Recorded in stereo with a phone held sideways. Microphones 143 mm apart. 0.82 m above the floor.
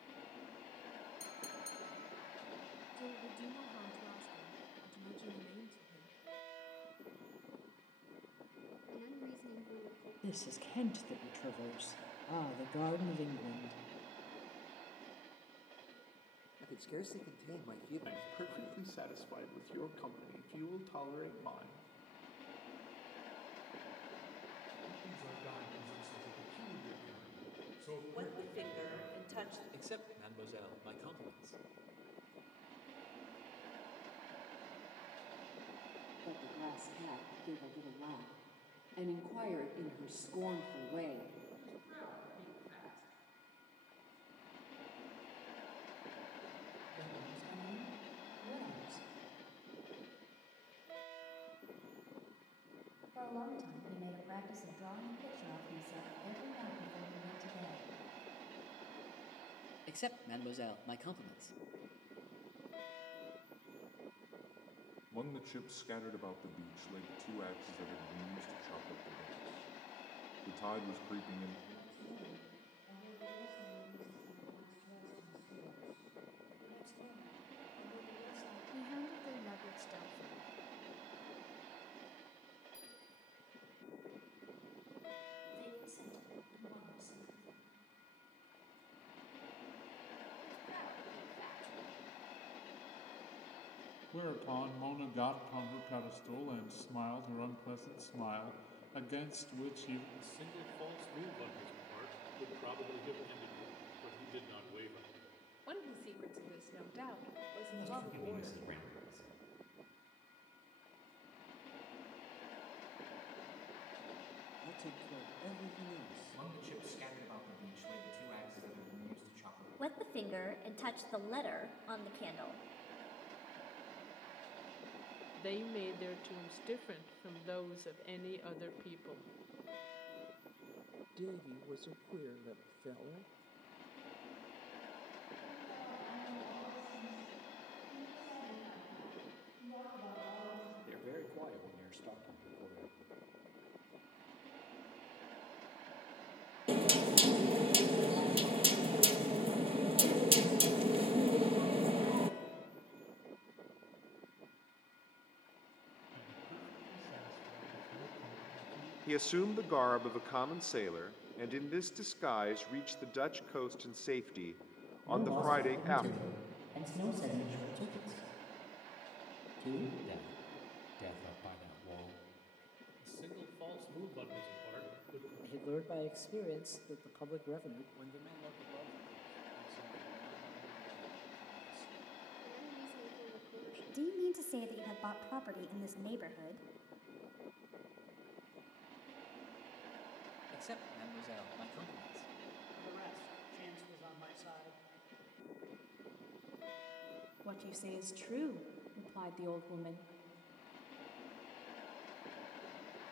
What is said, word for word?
David, do you know how to ask him? Do you give a name to him? An unreasoning rule. This is Kent that we traverse. Ah, the Garden of England. I could scarcely contain my feelings. Perfectly satisfied with your company, if you will tolerate mine. These are diamonds of such a peculiar kind. So wet the finger and touch them. Accept, mademoiselle, my compliments. But the glass cat gave a little laugh and inquired in her scornful way. For a long time, he made a practice of drawing a picture of himself every night before he went to bed. Accept, mademoiselle, my compliments. Among the chips scattered about the beach lay the two axes that had been used to chop up the boats. The tide was creeping in. He handed the nuggets doubtfully. They accepted it marvelously. Whereupon Mona got upon her pedestal and smiled her unpleasant smile, against which even a single false move on his part would probably have ended him, but he did not waver. One of the secrets of this, no doubt, was his love of order. Missus Rambles. I'll take care of everything else. Among the chips scattered about the beach lay the two axes that had been used to chop up. Wet the finger and touch the letter on the candle. They made their tombs different from those of any other people. Davy was a queer little fellow. They're very quiet when you're stalking the quarter. He assumed the garb of a common sailor, and in this disguise reached the Dutch coast in safety on the Friday after. And Snow said make sure tickets. Two, death. Death up by that wall. A single false move on his part would... He learned by experience that the public revenue... When the men look above him... Do you mean to say that you have bought property in this neighborhood? Accept, mademoiselle, my compliments. For the rest, chance was on my side. What you say is true, replied the old woman.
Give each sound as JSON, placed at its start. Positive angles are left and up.
{"t": 1.2, "sound": "a clink", "side_deg": 55, "distance_m": 3.0}
{"t": 3.0, "sound": "a woman speaking", "side_deg": 35, "distance_m": 1.2}
{"t": 8.9, "sound": "a woman speaking", "side_deg": 65, "distance_m": 1.1}
{"t": 10.2, "sound": "a woman speaking", "side_deg": 55, "distance_m": 0.8}
{"t": 16.6, "sound": "a man speaking", "side_deg": 35, "distance_m": 0.7}
{"t": 18.1, "sound": "a man speaking", "side_deg": 35, "distance_m": 1.4}
{"t": 24.9, "sound": "a man speaking", "side_deg": 0, "distance_m": 4.0}
{"t": 28.1, "sound": "a woman speaking", "side_deg": -75, "distance_m": 3.0}
{"t": 29.7, "sound": "a man speaking", "side_deg": -55, "distance_m": 1.7}
{"t": 36.2, "sound": "a woman speaking", "side_deg": -65, "distance_m": 2.0}
{"t": 41.6, "sound": "a woman speaking", "side_deg": -50, "distance_m": 10.0}
{"t": 46.9, "sound": "a woman speaking", "side_deg": -75, "distance_m": 4.0}
{"t": 53.1, "sound": "a woman speaking", "side_deg": -25, "distance_m": 5.0}
{"t": 59.9, "sound": "a man speaking", "side_deg": 65, "distance_m": 0.7}
{"t": 65.1, "sound": "a man speaking", "side_deg": 25, "distance_m": 1.0}
{"t": 71.7, "sound": "a woman speaking", "side_deg": 70, "distance_m": 5.0}
{"t": 76.6, "sound": "a woman speaking", "side_deg": 55, "distance_m": 4.0}
{"t": 78.7, "sound": "a woman speaking", "side_deg": 0, "distance_m": 1.3}
{"t": 82.7, "sound": "a bell", "side_deg": -15, "distance_m": 4.0}
{"t": 85.5, "sound": "a woman speaking", "side_deg": 50, "distance_m": 6.0}
{"t": 90.4, "sound": "a woman speaking", "side_deg": 55, "distance_m": 1.4}
{"t": 94.1, "sound": "a man speaking", "side_deg": 50, "distance_m": 1.3}
{"t": 100.2, "sound": "a man speaking", "side_deg": -45, "distance_m": 2.5}
{"t": 105.7, "sound": "a woman speaking", "side_deg": -5, "distance_m": 1.9}
{"t": 107.7, "sound": "a man speaking", "side_deg": 50, "distance_m": 4.0}
{"t": 114.6, "sound": "a man speaking", "side_deg": 35, "distance_m": 1.6}
{"t": 116.3, "sound": "a man speaking", "side_deg": -50, "distance_m": 6.5}
{"t": 119.8, "sound": "a woman speaking", "side_deg": 15, "distance_m": 1.6}
{"t": 125.4, "sound": "a woman speaking", "side_deg": 10, "distance_m": 0.7}
{"t": 131.2, "sound": "a woman speaking", "side_deg": -35, "distance_m": 0.6}
{"t": 135.5, "sound": "a woman speaking", "side_deg": 55, "distance_m": 7.5}
{"t": 140.8, "sound": "a man speaking", "side_deg": -65, "distance_m": 2.0}
{"t": 146.7, "sound": "knocking", "side_deg": -40, "distance_m": 0.8}
{"t": 156.1, "sound": "a man speaking", "side_deg": -55, "distance_m": 3.0}
{"t": 159.1, "sound": "a man speaking", "side_deg": 5, "distance_m": 0.6}
{"t": 165.1, "sound": "a man speaking", "side_deg": -65, "distance_m": 4.0}
{"t": 170.1, "sound": "a man speaking", "side_deg": 70, "distance_m": 1.7}
{"t": 173.0, "sound": "a man speaking", "side_deg": -55, "distance_m": 3.0}
{"t": 175.4, "sound": "a man speaking", "side_deg": 15, "distance_m": 1.0}
{"t": 178.0, "sound": "a man speaking", "side_deg": -30, "distance_m": 1.5}
{"t": 182.4, "sound": "a woman speaking", "side_deg": -60, "distance_m": 1.8}
{"t": 183.9, "sound": "a woman speaking", "side_deg": -25, "distance_m": 1.2}
{"t": 190.5, "sound": "a man speaking", "side_deg": 0, "distance_m": 1.1}
{"t": 192.8, "sound": "a man speaking", "side_deg": -60, "distance_m": 3.5}
{"t": 197.4, "sound": "a woman speaking", "side_deg": -65, "distance_m": 1.7}